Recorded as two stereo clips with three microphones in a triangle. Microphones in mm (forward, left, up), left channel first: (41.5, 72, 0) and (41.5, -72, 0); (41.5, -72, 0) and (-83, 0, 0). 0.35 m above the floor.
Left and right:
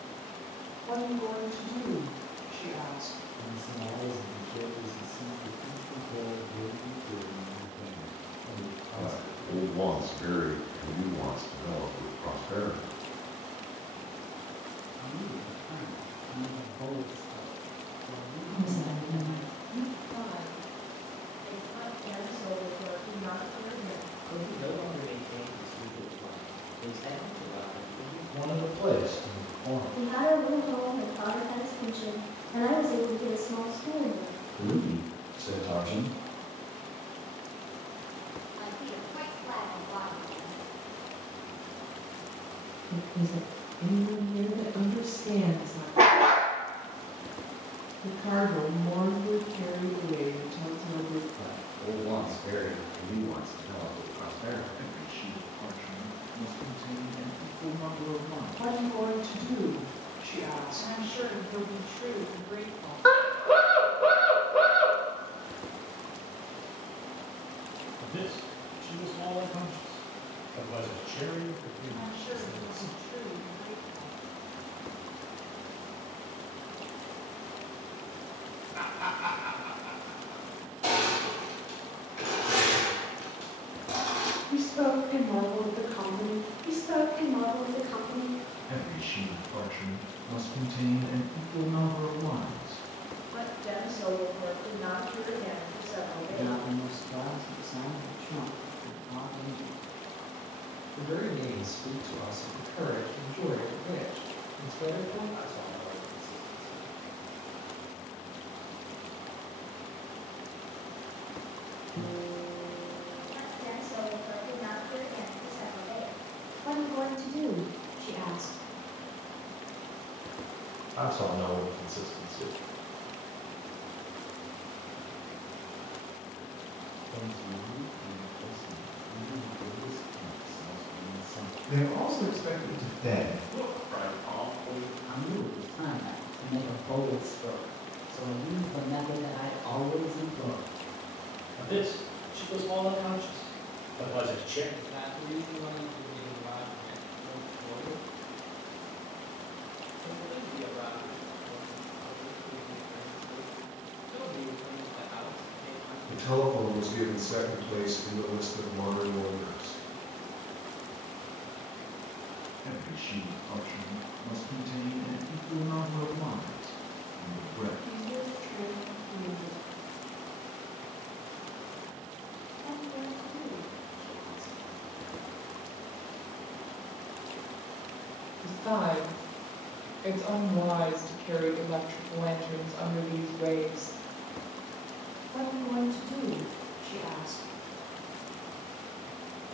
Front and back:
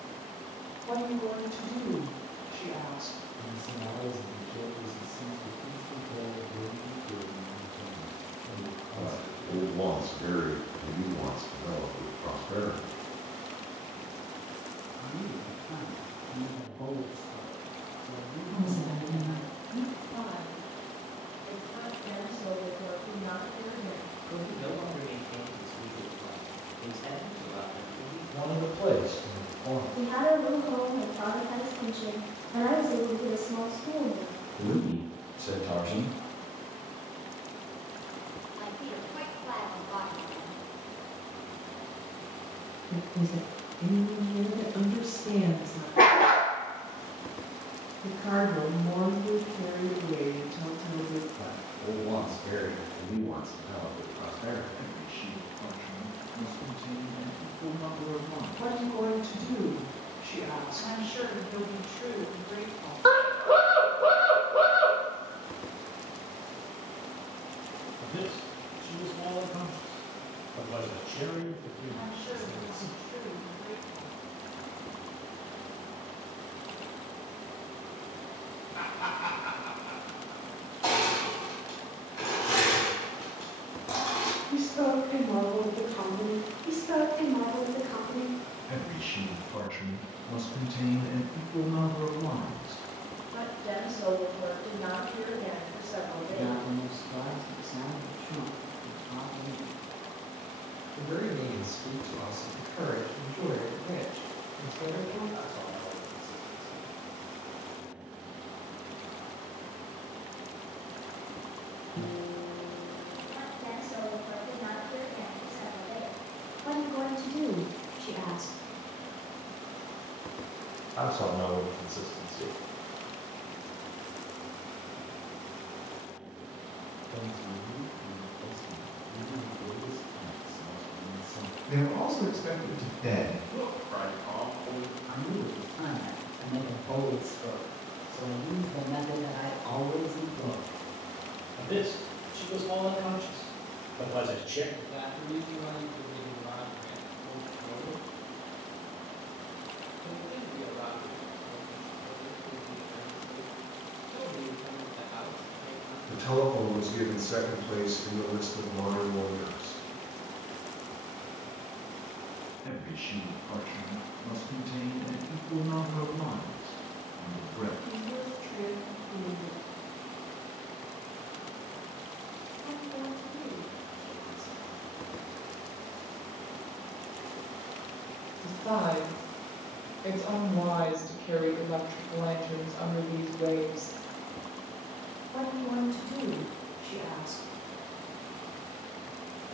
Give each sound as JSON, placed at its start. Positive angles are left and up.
{"t": 0.9, "sound": "a woman speaking", "azimuth_deg": 65, "distance_m": 1.1}
{"t": 3.4, "sound": "a man speaking", "azimuth_deg": 115, "distance_m": 1.6}
{"t": 8.9, "sound": "a man speaking", "azimuth_deg": 150, "distance_m": 1.9}
{"t": 15.0, "sound": "a man speaking", "azimuth_deg": -70, "distance_m": 1.3}
{"t": 18.5, "sound": "a woman speaking", "azimuth_deg": 180, "distance_m": 1.6}
{"t": 19.9, "sound": "a woman speaking", "azimuth_deg": 170, "distance_m": 1.4}
{"t": 21.7, "sound": "a woman speaking", "azimuth_deg": -30, "distance_m": 1.6}
{"t": 24.2, "sound": "a man speaking", "azimuth_deg": 70, "distance_m": 0.8}
{"t": 28.3, "sound": "a man speaking", "azimuth_deg": -95, "distance_m": 1.4}
{"t": 29.9, "sound": "a woman speaking", "azimuth_deg": 150, "distance_m": 1.3}
{"t": 34.6, "sound": "a man speaking", "azimuth_deg": -140, "distance_m": 1.3}
{"t": 38.6, "sound": "a woman speaking", "azimuth_deg": 45, "distance_m": 1.0}
{"t": 42.9, "sound": "a woman speaking", "azimuth_deg": -125, "distance_m": 0.8}
{"t": 46.0, "sound": "a dog barking", "azimuth_deg": -50, "distance_m": 0.6}
{"t": 48.0, "sound": "a woman speaking", "azimuth_deg": 90, "distance_m": 1.5}
{"t": 51.4, "sound": "a man speaking", "azimuth_deg": 125, "distance_m": 1.6}
{"t": 54.8, "sound": "a man speaking", "azimuth_deg": 145, "distance_m": 1.4}
{"t": 58.6, "sound": "a woman speaking", "azimuth_deg": -160, "distance_m": 1.3}
{"t": 60.8, "sound": "a woman speaking", "azimuth_deg": -115, "distance_m": 1.5}
{"t": 63.0, "sound": "a scream", "azimuth_deg": 170, "distance_m": 0.9}
{"t": 68.0, "sound": "a man speaking", "azimuth_deg": 170, "distance_m": 1.8}
{"t": 71.9, "sound": "a woman speaking", "azimuth_deg": 0, "distance_m": 0.9}
{"t": 78.7, "sound": "laughter", "azimuth_deg": -40, "distance_m": 0.8}
{"t": 80.8, "sound": "crushing", "azimuth_deg": -95, "distance_m": 1.3}
{"t": 84.5, "sound": "a woman speaking", "azimuth_deg": -25, "distance_m": 1.3}
{"t": 86.7, "sound": "a woman speaking", "azimuth_deg": 170, "distance_m": 1.0}
{"t": 88.7, "sound": "a man speaking", "azimuth_deg": -115, "distance_m": 1.3}
{"t": 93.3, "sound": "a woman speaking", "azimuth_deg": 170, "distance_m": 1.0}
{"t": 96.3, "sound": "a man speaking", "azimuth_deg": 160, "distance_m": 1.8}
{"t": 101.0, "sound": "a man speaking", "azimuth_deg": 100, "distance_m": 1.0}
{"t": 105.3, "sound": "a man speaking", "azimuth_deg": 105, "distance_m": 1.7}
{"t": 112.0, "sound": "a guitar", "azimuth_deg": 55, "distance_m": 1.0}
{"t": 113.3, "sound": "a woman speaking", "azimuth_deg": -175, "distance_m": 1.3}
{"t": 116.7, "sound": "a woman speaking", "azimuth_deg": -115, "distance_m": 0.8}
{"t": 121.0, "sound": "a man speaking", "azimuth_deg": -110, "distance_m": 1.5}
{"t": 127.1, "sound": "a man speaking", "azimuth_deg": 170, "distance_m": 1.5}
{"t": 131.7, "sound": "a man speaking", "azimuth_deg": -110, "distance_m": 1.8}
{"t": 133.5, "sound": "a man speaking", "azimuth_deg": 145, "distance_m": 1.0}
{"t": 135.1, "sound": "a man speaking", "azimuth_deg": 110, "distance_m": 1.0}
{"t": 141.6, "sound": "a man speaking", "azimuth_deg": -150, "distance_m": 1.3}
{"t": 144.7, "sound": "a man speaking", "azimuth_deg": -75, "distance_m": 1.2}
{"t": 150.0, "sound": "a man speaking", "azimuth_deg": 170, "distance_m": 1.3}
{"t": 156.1, "sound": "a man speaking", "azimuth_deg": -105, "distance_m": 1.9}
{"t": 162.6, "sound": "a man speaking", "azimuth_deg": 40, "distance_m": 1.1}
{"t": 167.8, "sound": "a woman speaking", "azimuth_deg": 180, "distance_m": 0.8}
{"t": 172.6, "sound": "a woman speaking", "azimuth_deg": -170, "distance_m": 1.0}
{"t": 178.4, "sound": "a woman speaking", "azimuth_deg": -10, "distance_m": 0.9}
{"t": 185.3, "sound": "a woman speaking", "azimuth_deg": -135, "distance_m": 1.3}